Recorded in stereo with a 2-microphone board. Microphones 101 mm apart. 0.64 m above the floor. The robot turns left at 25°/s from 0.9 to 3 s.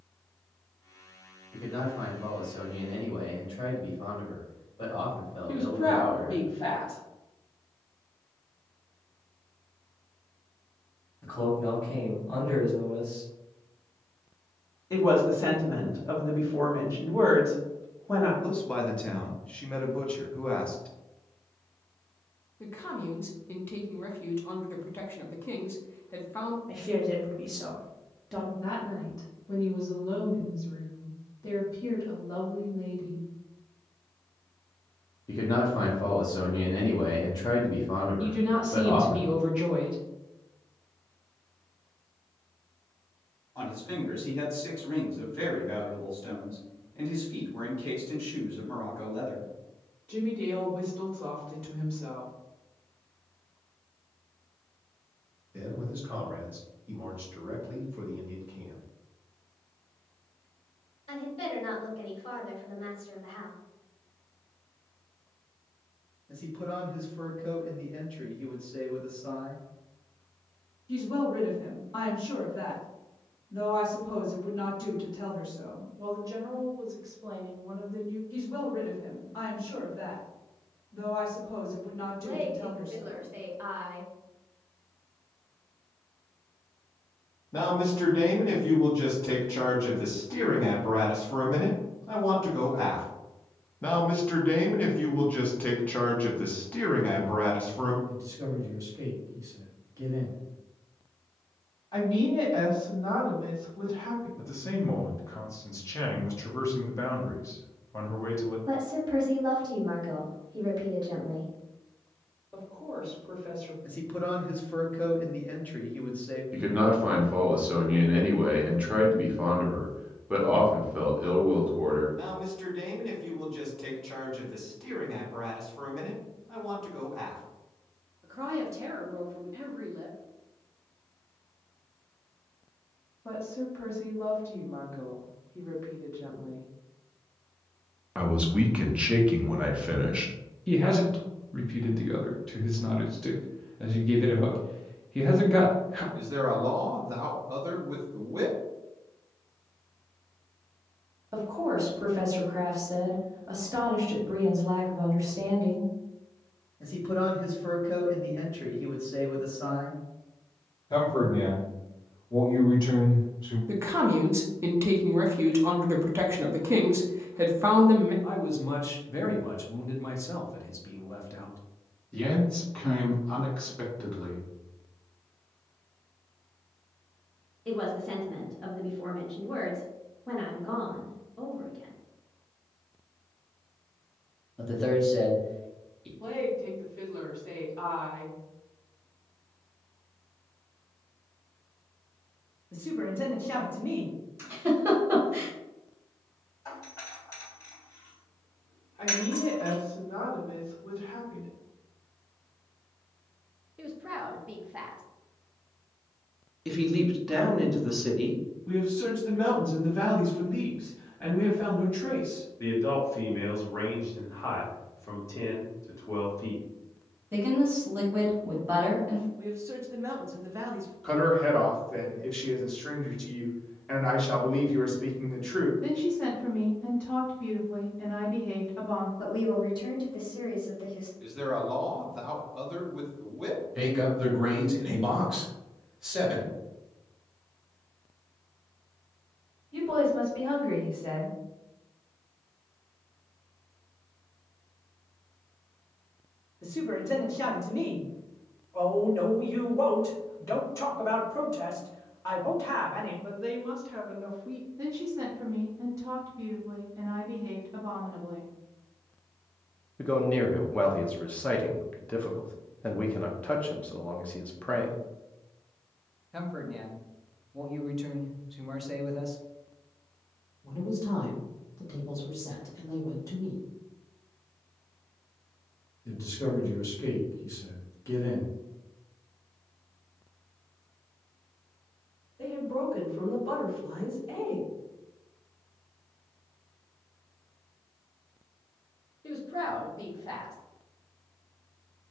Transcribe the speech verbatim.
He could not find Paula Sonia in any way and tried to be fond of her, but often fell He was ill proud without of her. being fat. The cloak now came under his notice. It was the sentiment of the before mentioned words, when a Close by the town she met a butcher, who asked, "The communes, in taking refuge under the protection of the kings, had found—" I feared it would be so. That night, when he was alone in his room, there appeared a lovely lady. He could not find fault with Sonia in any way and tried to be fond of her. You do not seem often... to be overjoyed. On his fingers he had six rings of very valuable stones, and his feet were encased in shoes of Morocco leather. Jimmie Dale whistled softly to himself. Then, with his comrades, he marched directly for the Indian camp. I had better not look any farther for the master of the house. As he put on his fur coat in the entry, he would say with a sigh, "She's well rid of him, I am sure of that, though I suppose it would not do to tell her so." While the general was explaining one of the new... He's well rid of him, I am sure of that, though I suppose it would not do to tell her so. Fiddler, say I. Now, Mister Damon, if you will just take charge of the steering apparatus for a minute, I want to go aft. Now, Mister Damon, if you will just take charge of the steering apparatus for a... I discovered you escaped, he said. Get in. I mean it as synonymous with happy... At the same moment, Constance Chang was traversing the boundaries, on her way to... Let But Sir Percy loved you, Marco, he repeated gently. Of course, Professor... As he put on his fur coat in the entry, he would say... He could not find fault with Sonia in any way and tried to be fond of her, but often felt ill will toward her. Now, Mister Damon, if you will just take charge of the steering apparatus for a minute, I want to go aft. A cry of terror broke from every lip. But Sir Percy loved you, Marco, he repeated gently. I was weak and shaking when I'd finished. He hasn't, repeated the other to his knotted stick as he gave it a hook. He hasn't got... Is there a law, thou other with the whip? Of course, Professor Kraft said, astonished at Brien's lack of understanding. As he put on his fur coat in the entry, he would say with a sigh, "Come, Ferdinand, won't you return to..." The communes, in taking refuge under the protection of the kings, had found them... I was much, very much wounded myself at his being left out. The ends came unexpectedly. It was the sentiment of the before-mentioned words, when I'm gone, over again. But the third said, "Plague take the fiddler, say I." The superintendent shouted to me. I mean it as synonymous with happiness. He was proud of being fat. If he leaped down into the city... We have searched the mountains and the valleys for leagues, and we have found no trace. The adult females ranged in height from ten to twelve feet. Thicken this liquid with butter and... We have searched the mountains and the valleys. Cut her head off, then, if she is a stranger to you, and I shall believe you are speaking the truth. Then she sent for me and talked beautifully, and I behaved abominably. But we will return to the series of the his... Is there a law, thou other with the whip? Take up the grains in a box. Seven. You boys must be hungry, he said. The superintendent shouted to me. Oh, no, you won't. Don't talk about protest. I won't have any. But they must have enough wheat. Then she sent for me and talked beautifully, and I behaved abominably. To go near him while he is reciting would be difficult, and we cannot touch him so long as he is praying. Come, Ferdinand, won't you return to Marseille with us? When it was time, the tables were set, and they went to meat. They've discovered you escaped, he said. Get in. They have broken from the butterfly's egg. He was proud of being fat.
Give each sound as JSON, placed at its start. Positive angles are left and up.
{"t": 1.5, "sound": "a man speaking", "azimuth_deg": 150, "distance_m": 1.8}
{"t": 5.5, "sound": "a woman speaking", "side_deg": 55, "distance_m": 1.5}
{"t": 11.2, "sound": "a man speaking", "side_deg": 20, "distance_m": 1.4}
{"t": 14.9, "sound": "a woman speaking", "side_deg": 35, "distance_m": 1.3}
{"t": 18.4, "sound": "a man speaking", "side_deg": 10, "distance_m": 0.5}
{"t": 22.6, "sound": "a man speaking", "side_deg": 20, "distance_m": 0.6}
{"t": 26.7, "sound": "a woman speaking", "side_deg": 0, "distance_m": 0.8}
{"t": 28.6, "sound": "a woman speaking", "side_deg": 35, "distance_m": 1.3}
{"t": 35.3, "sound": "a man speaking", "side_deg": 40, "distance_m": 0.6}
{"t": 38.2, "sound": "a woman speaking", "side_deg": -10, "distance_m": 0.6}
{"t": 43.5, "sound": "a man speaking", "side_deg": 30, "distance_m": 1.8}
{"t": 50.1, "sound": "a woman speaking", "side_deg": 0, "distance_m": 1.4}
{"t": 55.5, "sound": "a man speaking", "side_deg": -20, "distance_m": 1.2}
{"t": 61.1, "sound": "a woman speaking", "side_deg": 70, "distance_m": 1.9}
{"t": 66.3, "sound": "a man speaking", "side_deg": 10, "distance_m": 1.1}
{"t": 70.9, "sound": "a woman speaking", "side_deg": 40, "distance_m": 1.4}
{"t": 76.0, "sound": "a woman speaking", "side_deg": -35, "distance_m": 0.8}
{"t": 78.3, "sound": "a woman speaking", "side_deg": 30, "distance_m": 1.8}
{"t": 82.2, "sound": "a woman speaking", "side_deg": -20, "distance_m": 0.8}
{"t": 87.5, "sound": "a man speaking", "side_deg": 30, "distance_m": 0.9}
{"t": 93.8, "sound": "a man speaking", "side_deg": 15, "distance_m": 0.5}
{"t": 98.1, "sound": "a man speaking", "side_deg": -35, "distance_m": 1.1}
{"t": 101.9, "sound": "a woman speaking", "side_deg": 50, "distance_m": 1.9}
{"t": 104.4, "sound": "a man speaking", "side_deg": 30, "distance_m": 0.7}
{"t": 108.7, "sound": "a woman speaking", "side_deg": -45, "distance_m": 1.1}
{"t": 112.5, "sound": "a woman speaking", "side_deg": 5, "distance_m": 1.4}
{"t": 113.8, "sound": "a man speaking", "side_deg": 15, "distance_m": 0.6}
{"t": 116.5, "sound": "a man speaking", "side_deg": -15, "distance_m": 0.8}
{"t": 122.2, "sound": "a man speaking", "side_deg": 0, "distance_m": 1.1}
{"t": 128.2, "sound": "a woman speaking", "side_deg": -30, "distance_m": 0.8}
{"t": 133.2, "sound": "a woman speaking", "side_deg": 25, "distance_m": 0.8}
{"t": 138.2, "sound": "a man speaking", "side_deg": -10, "distance_m": 0.6}
{"t": 140.7, "sound": "a man speaking", "side_deg": 5, "distance_m": 0.6}
{"t": 146.1, "sound": "a man speaking", "side_deg": -30, "distance_m": 0.6}
{"t": 151.3, "sound": "a woman speaking", "side_deg": -35, "distance_m": 1.0}
{"t": 156.8, "sound": "a man speaking", "side_deg": 25, "distance_m": 1.2}
{"t": 160.9, "sound": "a man speaking", "side_deg": 45, "distance_m": 1.5}
{"t": 163.7, "sound": "a man speaking", "side_deg": -25, "distance_m": 0.6}
{"t": 168.2, "sound": "a man speaking", "side_deg": 25, "distance_m": 0.6}
{"t": 172.1, "sound": "a man speaking", "side_deg": 10, "distance_m": 1.6}
{"t": 177.7, "sound": "a woman speaking", "side_deg": 5, "distance_m": 0.9}
{"t": 184.6, "sound": "a man speaking", "side_deg": 5, "distance_m": 0.8}
{"t": 186.2, "sound": "a woman speaking", "side_deg": 30, "distance_m": 1.5}
{"t": 192.7, "sound": "a woman speaking", "side_deg": 20, "distance_m": 0.8}
{"t": 194.4, "sound": "a giggle", "side_deg": -20, "distance_m": 1.0}
{"t": 196.7, "sound": "a doorbell", "side_deg": 35, "distance_m": 2.0}
{"t": 199.0, "sound": "a woman speaking", "side_deg": 70, "distance_m": 1.5}
{"t": 203.8, "sound": "a woman speaking", "side_deg": -10, "distance_m": 0.5}
{"t": 206.7, "sound": "a woman speaking", "side_deg": 0, "distance_m": 0.7}
{"t": 208.7, "sound": "a man speaking", "side_deg": 15, "distance_m": 1.2}
{"t": 212.6, "sound": "a man speaking", "side_deg": 30, "distance_m": 0.9}
{"t": 217.3, "sound": "a woman speaking", "side_deg": -20, "distance_m": 1.3}
{"t": 219.4, "sound": "a man speaking", "side_deg": -25, "distance_m": 0.6}
{"t": 221.0, "sound": "a man speaking", "side_deg": 5, "distance_m": 1.1}
{"t": 225.8, "sound": "a woman speaking", "side_deg": 15, "distance_m": 0.8}
{"t": 229.2, "sound": "a woman speaking", "side_deg": 50, "distance_m": 1.2}
{"t": 231.2, "sound": "a man speaking", "side_deg": 0, "distance_m": 0.8}
{"t": 233.8, "sound": "a man speaking", "side_deg": -5, "distance_m": 1.2}
{"t": 239.7, "sound": "a woman speaking", "side_deg": 55, "distance_m": 1.7}
{"t": 246.6, "sound": "a woman speaking", "side_deg": 30, "distance_m": 1.2}
{"t": 253.2, "sound": "a woman speaking", "side_deg": -5, "distance_m": 0.7}
{"t": 254.8, "sound": "a woman speaking", "side_deg": -30, "distance_m": 0.6}
{"t": 260.0, "sound": "a man speaking", "side_deg": 15, "distance_m": 0.5}
{"t": 266.3, "sound": "a man speaking", "side_deg": 0, "distance_m": 0.5}
{"t": 270.6, "sound": "a man speaking", "side_deg": 30, "distance_m": 1.1}
{"t": 276.1, "sound": "a man speaking", "side_deg": 30, "distance_m": 1.1}
{"t": 282.4, "sound": "a woman speaking", "side_deg": 55, "distance_m": 1.9}
{"t": 289.2, "sound": "a woman speaking", "side_deg": 35, "distance_m": 1.0}